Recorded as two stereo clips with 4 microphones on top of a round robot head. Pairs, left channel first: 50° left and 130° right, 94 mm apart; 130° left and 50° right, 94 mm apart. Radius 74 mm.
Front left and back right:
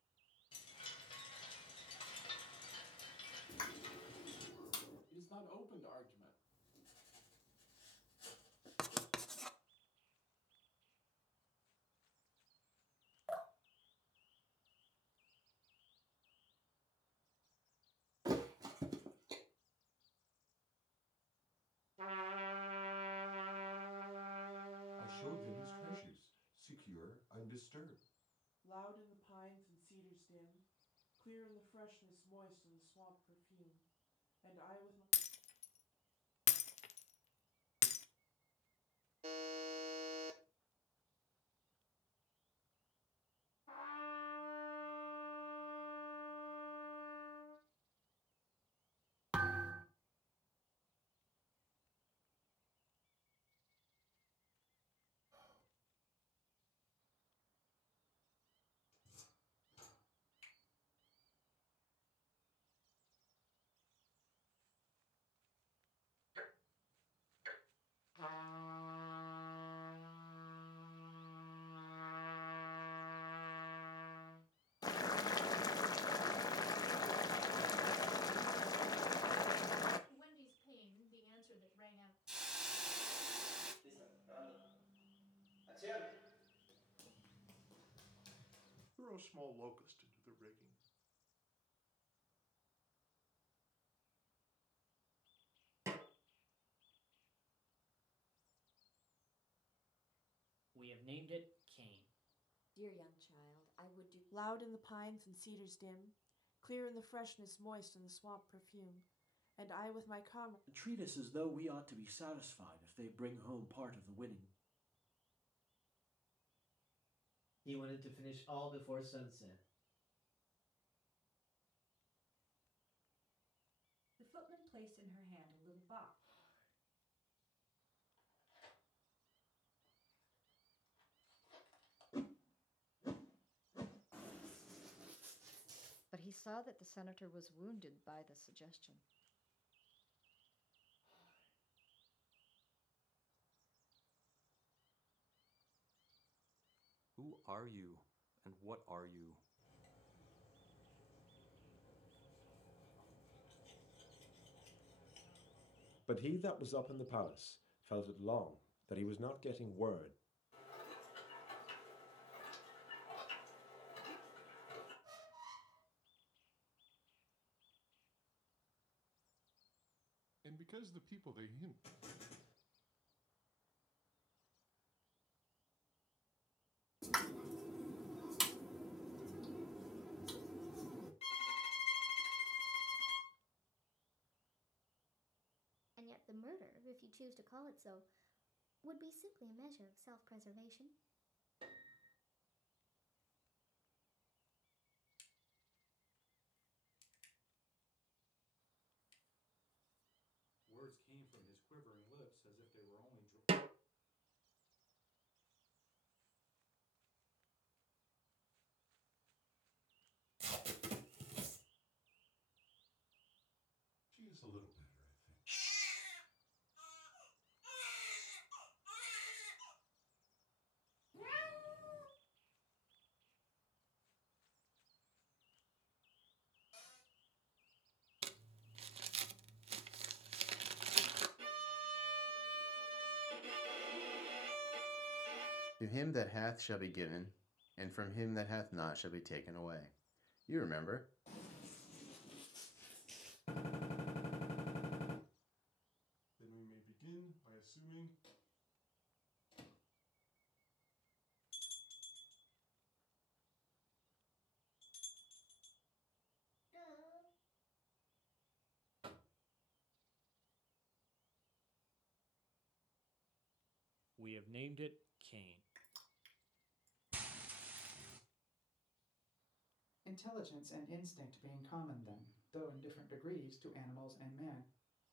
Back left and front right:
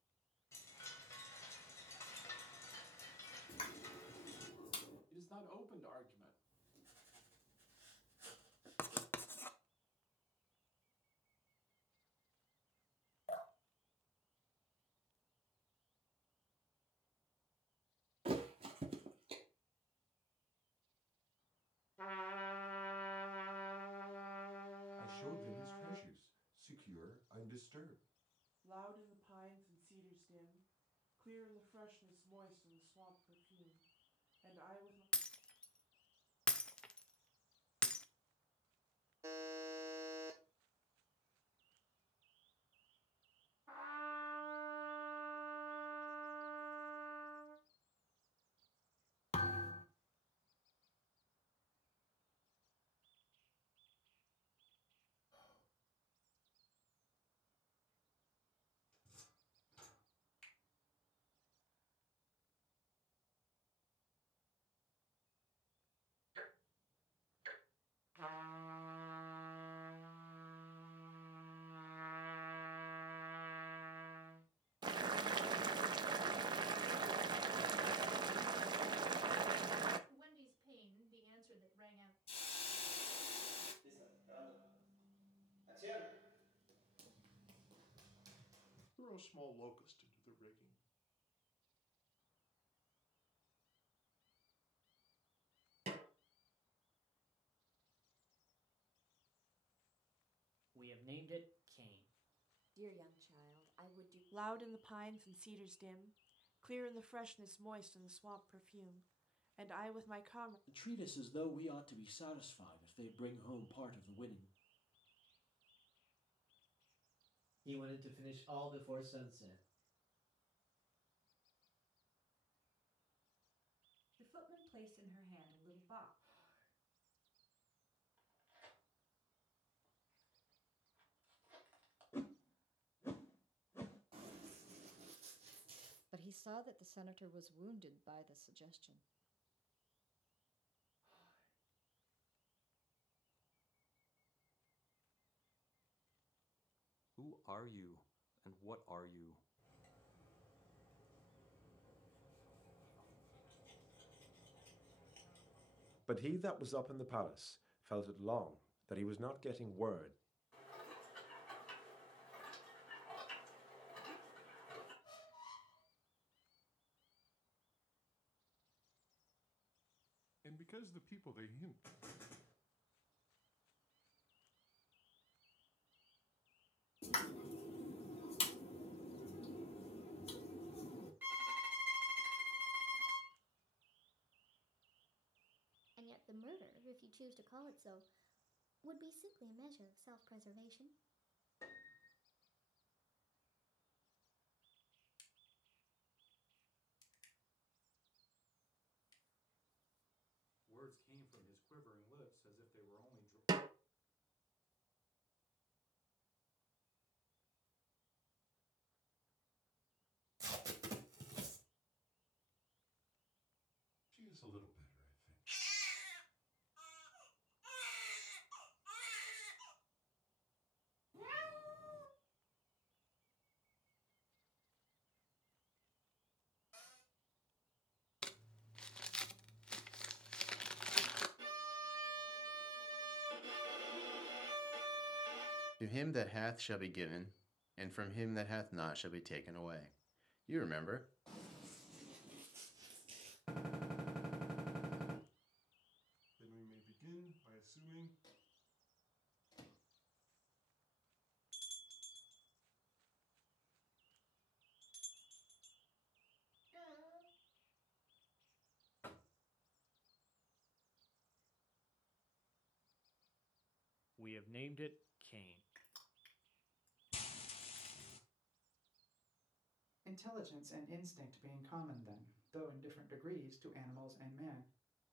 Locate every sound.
0.5 s a chime: 75° left, 1.0 m
3.5 s a pop: 95° left, 1.7 m
5.1 s a man speaking: 50° left, 3.5 m
6.4 s writing: 20° left, 3.5 m
8.8 s writing: 130° left, 0.8 m
13.3 s dripping: 145° left, 1.7 m
18.2 s a thud: 80° right, 0.8 m
22.0 s a trumpet: 155° right, 1.0 m
25.0 s a man speaking: straight ahead, 4.5 m
28.6 s a woman speaking: 20° left, 1.9 m
35.1 s breaking glass: 50° left, 0.6 m
39.2 s a buzzer: 110° right, 0.8 m
43.7 s a trumpet: 25° left, 7 m
49.3 s a thud: 150° left, 1.1 m
55.3 s whispering: straight behind, 2.5 m
58.9 s a cupboard door: 50° left, 6 m
60.4 s a finger snap: 45° left, 7 m
66.3 s ticking: 85° right, 2.5 m
68.2 s a trumpet: 20° left, 1.4 m
74.8 s boiling: 5° right, 0.6 m
80.1 s a woman speaking: straight ahead, 4.5 m
82.3 s a hiss: 150° left, 1.8 m
83.8 s running footsteps: 65° right, 3 m; by 88.9 s 15° left, 2 m
89.0 s a man speaking: 160° left, 1.5 m
95.9 s a snare drum: 70° right, 1.9 m
100.8 s a man speaking: 105° right, 1.7 m
102.8 s a woman speaking: 5° left, 1.6 m
104.3 s a woman speaking: 30° left, 0.9 m
110.7 s a man speaking: 160° left, 1.5 m
117.7 s a man speaking: 5° right, 2.5 m
124.2 s a woman speaking: 100° right, 3.5 m
126.2 s whispering: 20° left, 6 m
128.2 s tearing paper: 25° left, 3.5 m
132.1 s a whoosh: 80° left, 0.8 m
134.1 s running footsteps: 20° right, 2.5 m; by 136.0 s 90° right, 2.5 m
136.1 s a woman speaking: 30° right, 0.7 m
141.0 s whispering: 25° left, 6.5 m
147.2 s a man speaking: 175° left, 0.7 m
149.6 s cutlery clinking: 60° left, 2.5 m
156.1 s a man speaking: 40° left, 0.8 m
160.5 s dishes clattering: 45° left, 5.5 m
165.0 s a squeak: 175° left, 0.8 m
170.4 s a man speaking: 170° right, 0.8 m
171.8 s an explosion: 65° left, 1.8 m
177.0 s a pop: 140° left, 1.4 m
181.2 s a violin: 25° left, 2 m
186.0 s a woman speaking: 85° right, 1.1 m
191.6 s a piano: 165° right, 1.4 m
195.2 s a crack: 85° left, 1.9 m
200.7 s a man speaking: 70° left, 3 m
203.5 s a snare drum: 100° right, 0.6 m
210.4 s tape being pulled: 105° right, 1.6 m
214.1 s a man speaking: 50° left, 5.5 m
215.5 s a baby crying: 45° left, 6.5 m
221.1 s a cat meowing: 10° left, 3 m
226.7 s a cupboard door: 55° left, 3.5 m
228.2 s crumpling: 150° right, 0.6 m
231.4 s a violin: 100° right, 3.5 m
235.8 s a man speaking: 50° left, 0.8 m
241.3 s running footsteps: 50° left, 2 m; by 243.4 s 55° right, 1.2 m
243.5 s a gunshot: 35° left, 2.5 m
246.4 s a man speaking: 15° left, 7 m
248.2 s a microwave: 85° left, 1.5 m
251.5 s a bell: 40° left, 6 m
256.7 s a child speaking: 35° left, 5 m
259.0 s knocking: 160° right, 1.1 m
264.2 s a man speaking: 155° right, 0.5 m
265.8 s crushing: 155° right, 2.5 m
267.1 s frying: 155° left, 0.6 m
270.1 s a man speaking: 10° left, 3 m